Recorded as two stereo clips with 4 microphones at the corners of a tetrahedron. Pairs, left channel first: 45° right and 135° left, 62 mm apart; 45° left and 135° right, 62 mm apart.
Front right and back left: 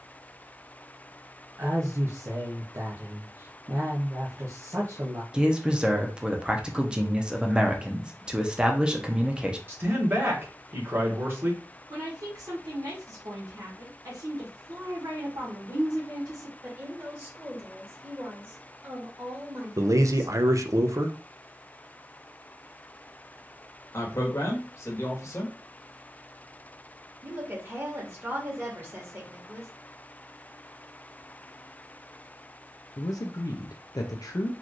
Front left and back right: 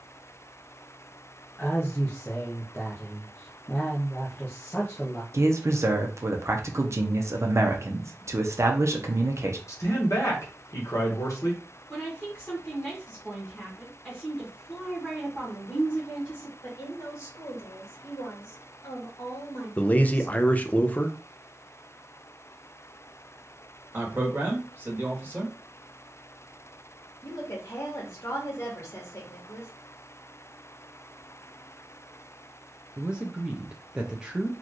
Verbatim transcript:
As you say, that age, and after such a lot... It is reserved for the practical genius of Americans to establish a communication... Stand back, he cried hoarsely. When I think something nice is going to happen, I seem to fly right up on the wings of anticipation. But in those school days, he was, of all my... The lazy Irish loafer? Our program, said the officer. You look as hale and strong as ever, says Saint Nicholas. It was agreed that the true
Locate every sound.
1.6 s a man speaking: 105° left, 0.7 m
5.3 s a man speaking: 150° right, 0.7 m
9.7 s a man speaking: 80° left, 1.5 m
11.9 s a woman speaking: 120° left, 1.5 m
16.6 s a woman speaking: 80° left, 1.9 m
19.8 s a man speaking: 110° left, 0.6 m
23.9 s a man speaking: 80° right, 1.5 m
27.2 s a woman speaking: 80° left, 1.8 m
33.0 s a man speaking: 60° right, 0.5 m